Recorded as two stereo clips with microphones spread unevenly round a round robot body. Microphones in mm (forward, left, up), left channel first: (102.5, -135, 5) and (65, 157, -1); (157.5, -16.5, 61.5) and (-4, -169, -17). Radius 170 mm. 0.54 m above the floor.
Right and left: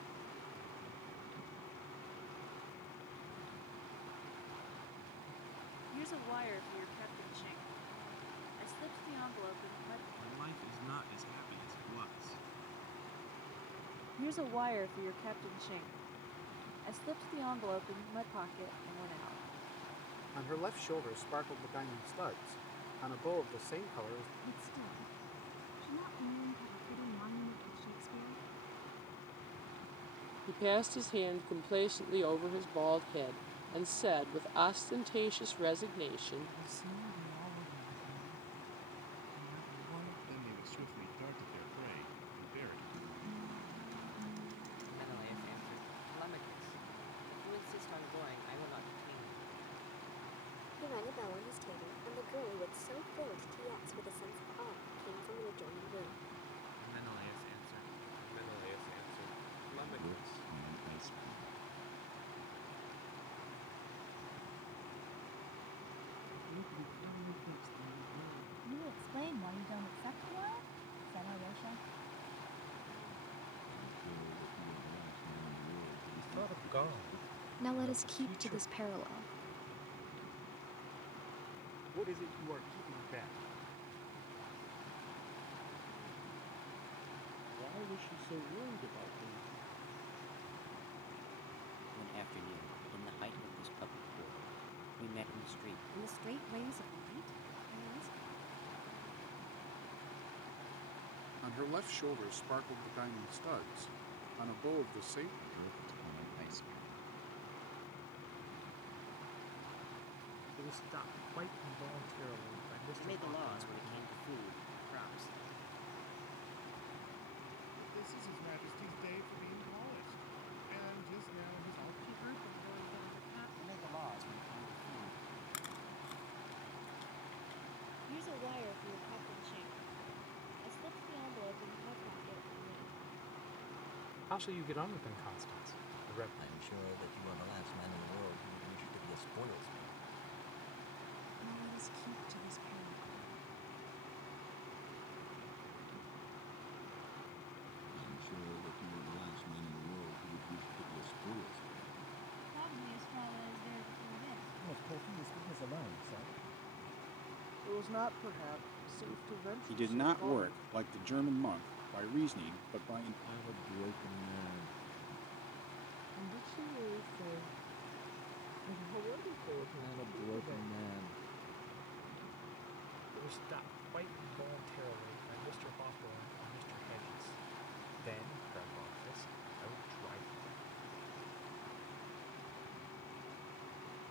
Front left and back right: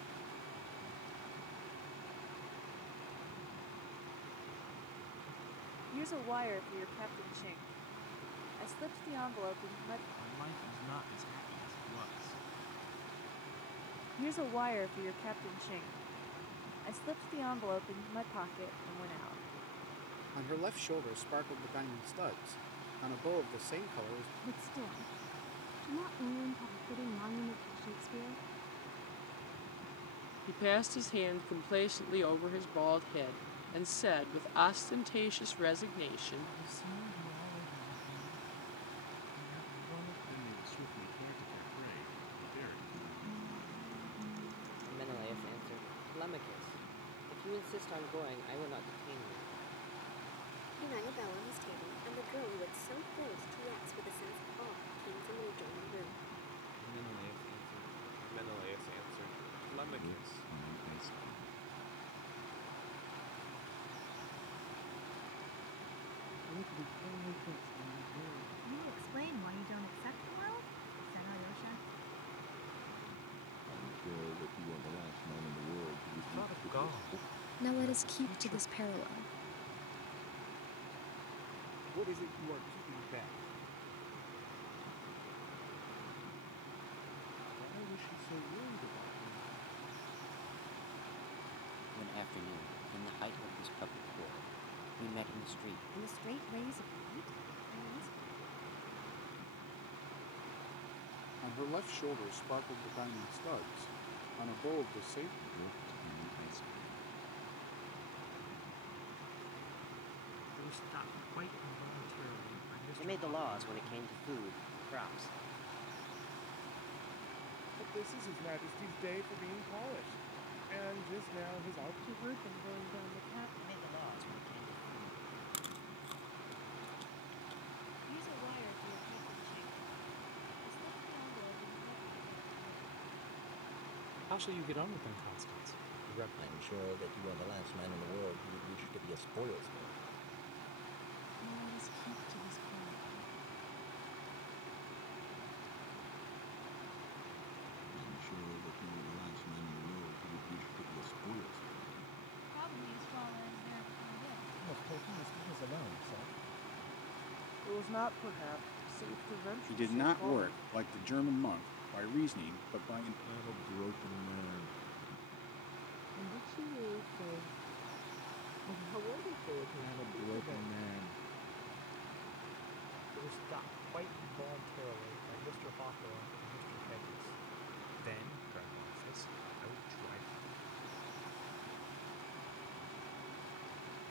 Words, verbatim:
Here's a wire for your Captain Chink. I slipped the envelope in my... My life is not as happy as it was. Here's a wire for your Captain Chink. I slipped the envelope into my pocket and went out. On her left shoulder sparkled the diamond studs, on a bow of the same color as... But still, do not England have a fitting monument to Shakespeare? He passed his hand complacently over his bald head and said with ostentatious resignation, Menelaus answered, Telemachus, if you insist on going, I will not detain you. He rang a bell on his table, and the girl who had so filled T X with a sense of awe came from an adjoining room. Menelaus answered. Menelaus answered. Telemachus. You will explain why you don't accept the world? said Alyosha. Now let us keep to this parallel. What is it you are keeping back? Why was she so worried about me? One afternoon, in the height of this public quarrel, we met in the street. In the straight ways of meat? I asked. On her left shoulder sparkled the diamond studs, on a bow of the same dropped on the iceberg. It was stopped quite involuntarily by Mister They made the laws when it came to food, crops. But this is His Majesty's day for being polished, and just now his out to heard them going down the path. They made the laws when it came to food. Use a wire for your Captain Chink. I slipped the envelope in my pocket and went. How shall you get on with them, Constance? I am sure that you are the last man in the world who would wish to be a spoilsport. Let us keep to this parallel. I'm sure that you are the last man in the world who would wish to be a spoilsport. Probably as tall as there before this. Well, of course, he was leave us alone, so. It was not, perhaps, safe to venture. He did not work like the German monk by reasoning, but by an out of broken man. And did she really say, and how wonderful it was a broken man? It was stopped quite involuntarily by Mister Hawthorne and Mister Hedges. Then, from office, outright.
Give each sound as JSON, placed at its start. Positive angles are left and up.
{"t": 5.9, "sound": "a woman speaking", "azimuth_deg": -95}
{"t": 10.2, "sound": "a man speaking", "azimuth_deg": 60}
{"t": 14.2, "sound": "a woman speaking", "azimuth_deg": 155}
{"t": 20.4, "sound": "a man speaking", "azimuth_deg": -165}
{"t": 24.4, "sound": "a woman speaking", "azimuth_deg": -55}
{"t": 30.5, "sound": "a woman speaking", "azimuth_deg": 35}
{"t": 36.5, "sound": "a woman speaking", "azimuth_deg": 75}
{"t": 40.3, "sound": "a man speaking", "azimuth_deg": 75}
{"t": 42.9, "sound": "a guitar", "azimuth_deg": 155}
{"t": 44.9, "sound": "a man speaking", "azimuth_deg": -85}
{"t": 50.8, "sound": "a woman speaking", "azimuth_deg": -5}
{"t": 56.8, "sound": "a man speaking", "azimuth_deg": 110}
{"t": 58.2, "sound": "a man speaking", "azimuth_deg": -135}
{"t": 59.8, "sound": "a man speaking", "azimuth_deg": 65}
{"t": 66.5, "sound": "a man speaking", "azimuth_deg": 145}
{"t": 68.7, "sound": "a woman speaking", "azimuth_deg": 175}
{"t": 73.7, "sound": "a man speaking", "azimuth_deg": -50}
{"t": 76.2, "sound": "a man speaking", "azimuth_deg": 50}
{"t": 77.6, "sound": "a woman speaking", "azimuth_deg": 20}
{"t": 81.9, "sound": "a man speaking", "azimuth_deg": -175}
{"t": 87.5, "sound": "a woman speaking", "azimuth_deg": 25}
{"t": 92.0, "sound": "a man speaking", "azimuth_deg": -40}
{"t": 95.9, "sound": "a woman speaking", "azimuth_deg": 115}
{"t": 101.4, "sound": "a man speaking", "azimuth_deg": 120}
{"t": 105.4, "sound": "a man speaking", "azimuth_deg": 90}
{"t": 110.6, "sound": "a man speaking", "azimuth_deg": 20}
{"t": 113.0, "sound": "a man speaking", "azimuth_deg": -65}
{"t": 117.8, "sound": "a man speaking", "azimuth_deg": -55}
{"t": 122.0, "sound": "a woman speaking", "azimuth_deg": -95}
{"t": 123.6, "sound": "a man speaking", "azimuth_deg": 20}
{"t": 125.5, "sound": "chewing", "azimuth_deg": -70}
{"t": 128.1, "sound": "a woman speaking", "azimuth_deg": 30}
{"t": 134.3, "sound": "a man speaking", "azimuth_deg": -170}
{"t": 136.4, "sound": "a man speaking", "azimuth_deg": -90}
{"t": 141.4, "sound": "a woman speaking", "azimuth_deg": 80}
{"t": 147.9, "sound": "a man speaking", "azimuth_deg": -10}
{"t": 152.5, "sound": "a woman speaking", "azimuth_deg": 30}
{"t": 154.6, "sound": "a man speaking", "azimuth_deg": 0}
{"t": 157.7, "sound": "a woman speaking", "azimuth_deg": 150}
{"t": 159.7, "sound": "a man speaking", "azimuth_deg": 95}
{"t": 163.2, "sound": "a man speaking", "azimuth_deg": -20}
{"t": 166.2, "sound": "a woman speaking", "azimuth_deg": 160}
{"t": 169.8, "sound": "a man speaking", "azimuth_deg": -10}
{"t": 173.2, "sound": "a man speaking", "azimuth_deg": 155}
{"t": 178.0, "sound": "a man speaking", "azimuth_deg": -170}